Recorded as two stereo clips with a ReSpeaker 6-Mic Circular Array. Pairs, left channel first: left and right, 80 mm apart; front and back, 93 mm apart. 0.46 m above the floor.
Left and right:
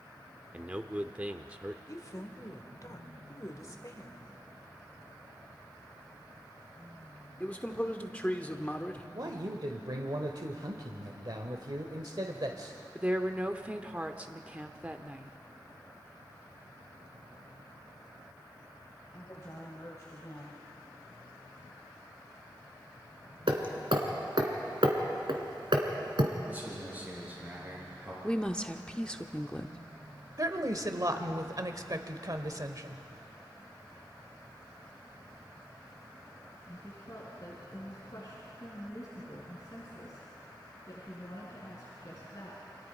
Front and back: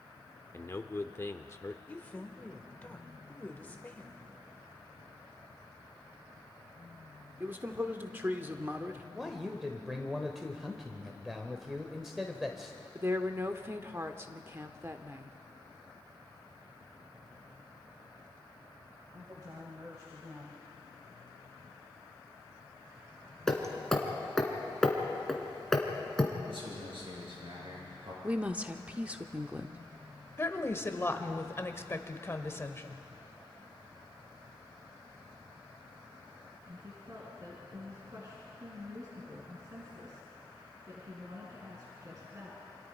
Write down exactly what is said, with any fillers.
and no good thing has hurt you. You for real? God, who is this man? It was composed of trees of moderate. Why you didn't bring one or two hunting men down with you instead of that? But there were no faint hearts in the camp that night. Uncle John emerged again. This was no serious matter. We must have peace with England. Apparently, said Lawton with unexpected condescension. And he felt that in his question, reasonable and senseless, that he wanted to ask just that.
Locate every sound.
0.5 s a man speaking: 35° right, 0.9 m
1.9 s a woman speaking: 65° left, 2.0 m
7.4 s a man speaking: 140° left, 1.3 m
9.2 s a man speaking: 90° right, 1.4 m
12.9 s a woman speaking: 145° right, 1.1 m
19.1 s a woman speaking: 135° left, 3 m
23.5 s hammering: 85° right, 2 m
26.5 s a man speaking: 160° right, 7.5 m
28.2 s a woman speaking: 140° left, 0.8 m
30.4 s a woman speaking: 55° right, 1.4 m
36.7 s a woman speaking: 130° left, 4.5 m